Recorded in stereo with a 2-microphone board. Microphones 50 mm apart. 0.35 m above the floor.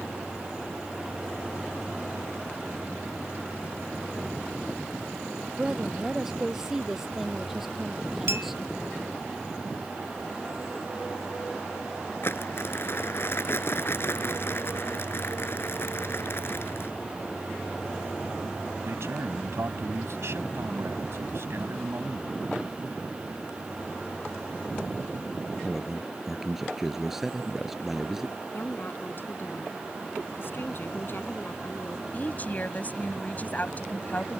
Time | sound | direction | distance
5.6 | a woman speaking | 15° right (ahead or behind) | ?
8.3 | a clink | 55° right (ahead or behind) | ?
12.2 | crumpling | 55° left (ahead or behind) | ?
18.9 | a man speaking | 60° right (ahead or behind) | ?
25.6 | a man speaking | 5° right (ahead or behind) | ?
28.5 | a woman speaking | 45° left (ahead or behind) | ?
32.1 | a woman speaking | 35° left (ahead or behind) | ?